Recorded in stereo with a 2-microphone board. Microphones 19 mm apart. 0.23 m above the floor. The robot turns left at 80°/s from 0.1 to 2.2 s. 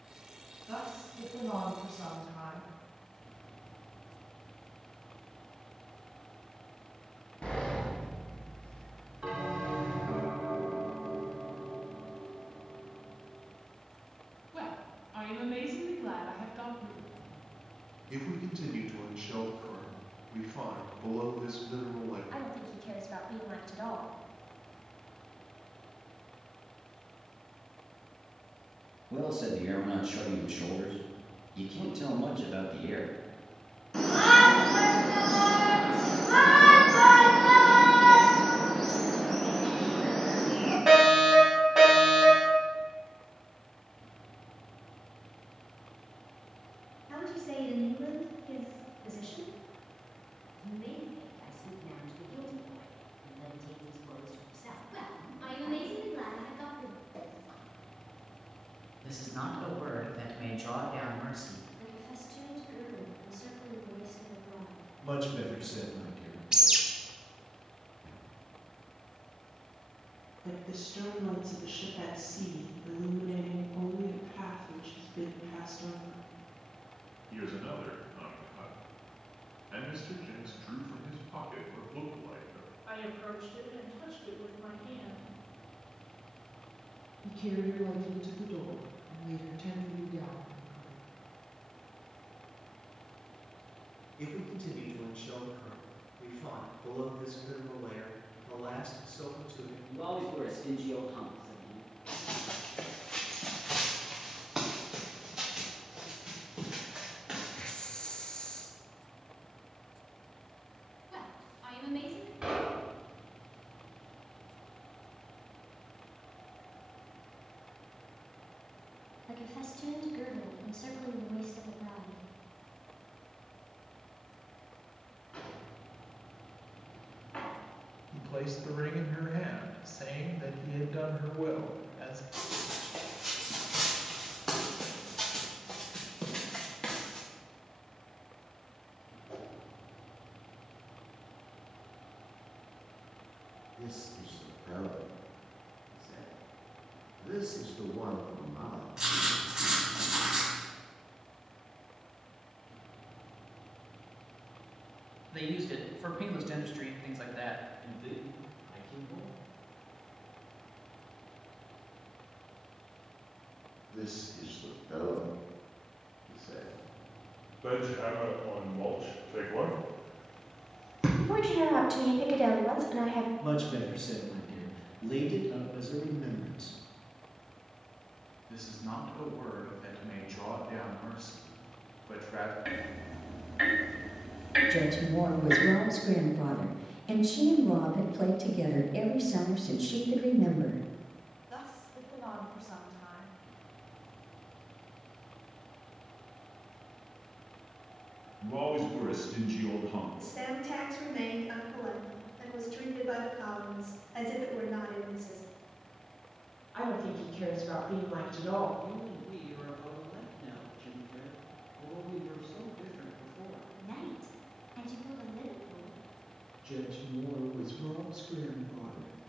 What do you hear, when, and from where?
0.7 s a woman speaking: 100° right, 3 m; by 2.7 s 135° left, 3 m
7.4 s a sliding door: 80° left, 1.5 m
9.2 s a bell: 60° right (ahead or behind), 1.3 m
14.5 s a woman speaking: 20° right (ahead or behind), 1.4 m
18.1 s a man speaking: 45° right (ahead or behind), 1.5 m
22.3 s a woman speaking: 25° left (ahead or behind), 1.0 m
29.1 s a man speaking: 20° right (ahead or behind), 1.0 m
33.9 s a shout: 20° left (ahead or behind), 2 m
40.9 s a fire alarm: 20° right (ahead or behind), 2.5 m
47.1 s a woman speaking: 20° left (ahead or behind), 1.8 m
50.6 s a woman speaking: 20° left (ahead or behind), 2 m
54.9 s a woman speaking: 35° left (ahead or behind), 3 m
57.1 s dripping: 15° left (ahead or behind), 3 m
59.0 s a man speaking: centre (ahead or behind), 1.2 m
61.8 s a woman speaking: 5° right (ahead or behind), 2.5 m
65.0 s a man speaking: 10° left (ahead or behind), 1.4 m
66.5 s a bird: 45° right (ahead or behind), 0.7 m
68.0 s a cupboard door: 15° right (ahead or behind), 1.7 m
70.4 s a woman speaking: 25° left (ahead or behind), 1.6 m
77.3 s a man speaking: 50° right (ahead or behind), 2 m
82.8 s a woman speaking: 5° left (ahead or behind), 2 m
87.2 s a woman speaking: 30° left (ahead or behind), 2 m
94.2 s a man speaking: 65° left (ahead or behind), 2.5 m
99.9 s a man speaking: 10° right (ahead or behind), 3 m
102.1 s running footsteps: 75° left (ahead or behind), 1.3 m; by 107.8 s 40° right (ahead or behind), 4 m
107.5 s a hiss: 55° left (ahead or behind), 0.7 m
111.1 s a woman speaking: 5° left (ahead or behind), 1.3 m
112.4 s knocking: 50° right (ahead or behind), 2 m
119.3 s a woman speaking: 40° left (ahead or behind), 1.4 m
125.3 s a drawer: 65° left (ahead or behind), 1.6 m
128.1 s a man speaking: 20° left (ahead or behind), 1.0 m
132.3 s running footsteps: 20° right (ahead or behind), 3 m; by 137.3 s 45° left (ahead or behind), 2.5 m
139.3 s a whoosh: 40° left (ahead or behind), 1.4 m
143.8 s a man speaking: 45° right (ahead or behind), 2.5 m
149.0 s writing: 35° right (ahead or behind), 1.5 m
155.3 s a man speaking: 25° right (ahead or behind), 1.0 m
157.8 s a man speaking: 40° left (ahead or behind), 3 m
163.9 s a man speaking: 20° left (ahead or behind), 2.5 m
167.6 s hammering: 20° right (ahead or behind), 2.5 m
171.2 s a woman speaking: 15° right (ahead or behind), 1.0 m
173.4 s a man speaking: 35° left (ahead or behind), 1.6 m
178.5 s a man speaking: 20° left (ahead or behind), 1.5 m
182.7 s ticking: 20° right (ahead or behind), 1.1 m
184.7 s a woman speaking: centre (ahead or behind), 1.1 m
191.5 s a woman speaking: 5° right (ahead or behind), 1.0 m
198.4 s a man speaking: centre (ahead or behind), 1.3 m
200.2 s a woman speaking: 25° left (ahead or behind), 1.6 m
206.7 s a woman speaking: 25° left (ahead or behind), 3 m
208.8 s a woman speaking: 30° left (ahead or behind), 2.5 m
213.8 s a woman speaking: 25° left (ahead or behind), 1.3 m
216.6 s a woman speaking: 45° right (ahead or behind), 3 m